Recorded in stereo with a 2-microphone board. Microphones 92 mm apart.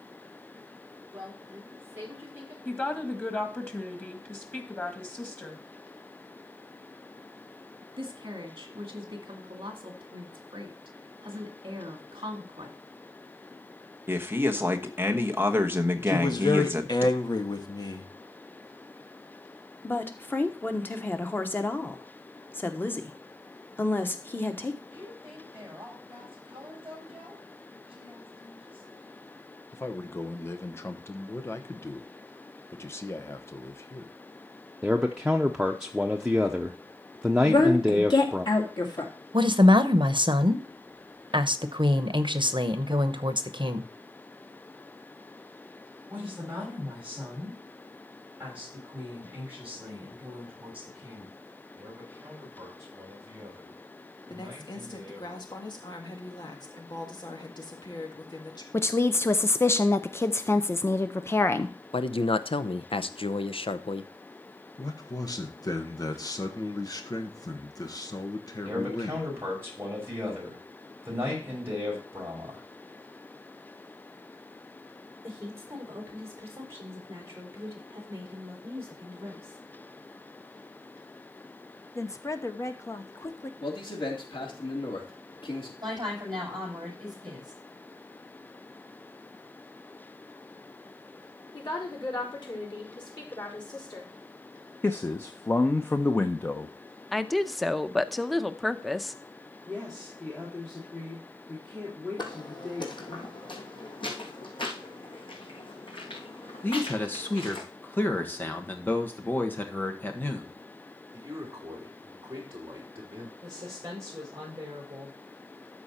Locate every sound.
1.1 s a woman speaking: 25° right (ahead or behind), 4.5 m
2.6 s a woman speaking: 20° left (ahead or behind), 1.7 m
8.0 s a woman speaking: 65° right (ahead or behind), 2 m
14.1 s a man speaking: 25° right (ahead or behind), 1.1 m
16.1 s a man speaking: 50° left (ahead or behind), 1.5 m
19.8 s a woman speaking: 25° left (ahead or behind), 1.1 m
24.9 s a woman speaking: 15° right (ahead or behind), 7 m
29.7 s a man speaking: 25° left (ahead or behind), 1.0 m
34.8 s a man speaking: 5° right (ahead or behind), 0.7 m
37.5 s a woman speaking: 55° left (ahead or behind), 2.5 m
39.3 s a woman speaking: 60° right (ahead or behind), 0.8 m
46.1 s a woman speaking: 15° right (ahead or behind), 6 m
51.8 s a man speaking: 35° right (ahead or behind), 7.5 m
54.3 s a woman speaking: 50° left (ahead or behind), 1.7 m
58.7 s a woman speaking: 25° left (ahead or behind), 0.6 m
61.9 s a man speaking: 80° left, 0.7 m
64.8 s a man speaking: 40° left (ahead or behind), 1.4 m
68.6 s a man speaking: 25° right (ahead or behind), 5.5 m
75.2 s a woman speaking: 30° right (ahead or behind), 4.5 m
82.0 s a woman speaking: 35° left (ahead or behind), 0.7 m
83.6 s a man speaking: 65° left (ahead or behind), 3 m
85.8 s a woman speaking: 50° right (ahead or behind), 7.5 m
91.5 s a woman speaking: 55° left (ahead or behind), 4.5 m
94.8 s a man speaking: 25° left (ahead or behind), 0.6 m
97.1 s a woman speaking: centre (ahead or behind), 0.6 m
99.7 s a woman speaking: 5° left (ahead or behind), 3 m
102.2 s footsteps: 55° left (ahead or behind), 2 m; by 107.6 s 75° left (ahead or behind), 5 m
106.6 s a man speaking: 20° left (ahead or behind), 1.5 m
111.1 s a man speaking: 35° right (ahead or behind), 3.5 m
113.4 s a woman speaking: 35° right (ahead or behind), 5 m